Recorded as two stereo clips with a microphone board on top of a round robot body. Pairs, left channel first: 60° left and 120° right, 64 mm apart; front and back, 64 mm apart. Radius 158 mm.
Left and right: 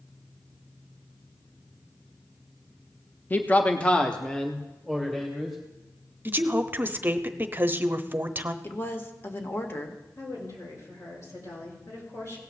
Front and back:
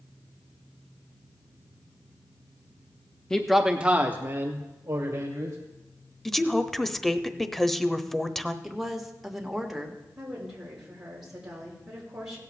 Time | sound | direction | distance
3.3 | a man speaking | 65° left | 1.0 m
6.2 | a woman speaking | 85° right | 1.0 m
8.6 | a woman speaking | 95° left | 1.7 m
10.2 | a woman speaking | 100° left | 6.5 m